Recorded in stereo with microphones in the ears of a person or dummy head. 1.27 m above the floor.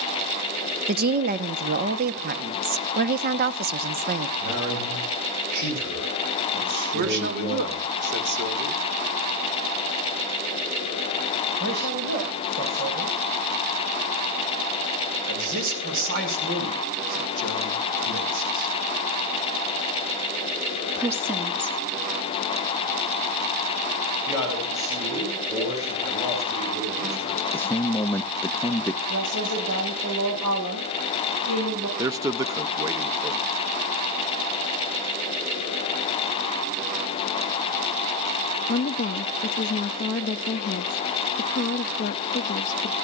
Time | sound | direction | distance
0.9 | a woman speaking | 40° right (ahead or behind) | 1.0 m
4.4 | a man speaking | 45° right (ahead or behind) | 8.5 m
6.9 | a man speaking | 50° right (ahead or behind) | 2.5 m
11.6 | a man speaking | 60° right (ahead or behind) | 5 m
15.3 | a man speaking | 65° right (ahead or behind) | 5.5 m
21.0 | a woman speaking | 15° right (ahead or behind) | 1.9 m
24.3 | a man speaking | 10° right (ahead or behind) | 6.5 m
27.5 | a man speaking | 10° left (ahead or behind) | 0.6 m
29.1 | a woman speaking | 80° right | 6 m
32.0 | a man speaking | 15° right (ahead or behind) | 0.5 m
38.7 | a woman speaking | 45° left (ahead or behind) | 0.5 m